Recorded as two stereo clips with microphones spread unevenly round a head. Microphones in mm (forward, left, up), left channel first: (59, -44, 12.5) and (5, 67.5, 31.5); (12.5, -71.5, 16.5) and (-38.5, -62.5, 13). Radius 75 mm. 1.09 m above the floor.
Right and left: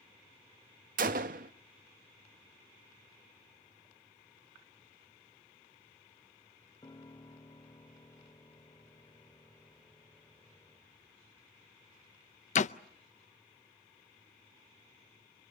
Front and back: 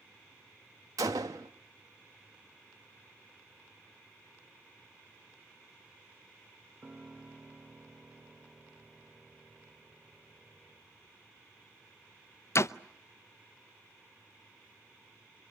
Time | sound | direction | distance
1.0 | a gunshot | 130° left | 0.7 m
6.8 | a piano | 135° right | 0.8 m
12.6 | a door slam | 40° right | 0.7 m